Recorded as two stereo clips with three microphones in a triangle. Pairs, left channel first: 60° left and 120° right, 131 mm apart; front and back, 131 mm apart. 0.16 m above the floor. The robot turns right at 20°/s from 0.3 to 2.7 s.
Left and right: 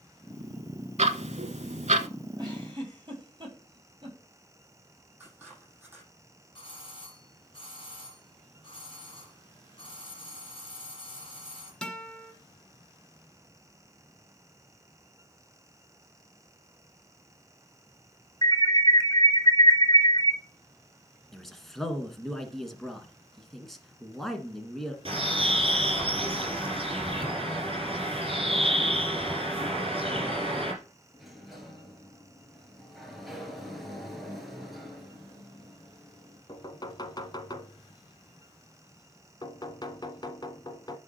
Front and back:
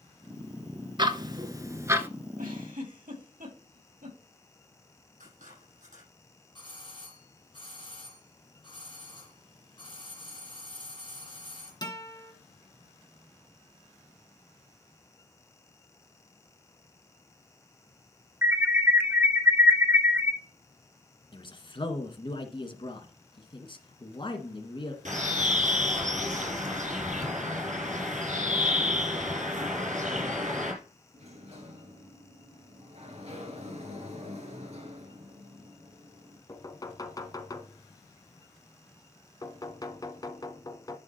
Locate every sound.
1.0 s ticking: 135° right, 0.7 m; by 2.1 s 110° right, 0.7 m
2.4 s a giggle: straight behind, 7 m; by 4.2 s 175° right, 7 m
5.2 s scissors: 165° left, 6.5 m
6.5 s a doorbell: 35° left, 3 m
11.8 s a guitar: 20° right, 1.7 m
18.4 s an alarm: 110° left, 1.2 m
21.3 s a man speaking: 30° right, 1.7 m
25.1 s a bird: 165° right, 4 m
31.1 s a sliding door: 150° left, 2.5 m
36.5 s knocking: 35° left, 0.9 m